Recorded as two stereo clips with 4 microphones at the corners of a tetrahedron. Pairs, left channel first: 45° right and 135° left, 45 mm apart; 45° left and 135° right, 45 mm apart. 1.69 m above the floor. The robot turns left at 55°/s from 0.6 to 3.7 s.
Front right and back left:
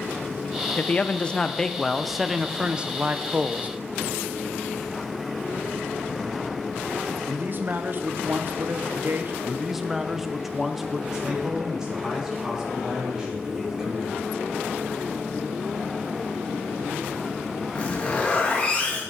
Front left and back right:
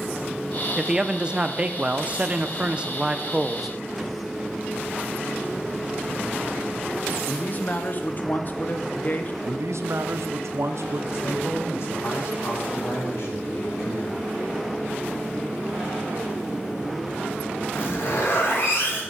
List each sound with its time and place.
0.8 s a man speaking: 65° right, 0.6 m; by 3.7 s 135° left, 0.6 m
7.3 s a man speaking: 90° left, 1.1 m
9.4 s a man speaking: 140° right, 0.8 m
11.1 s a man speaking: 60° left, 3.5 m
17.8 s a zipper: 20° left, 3 m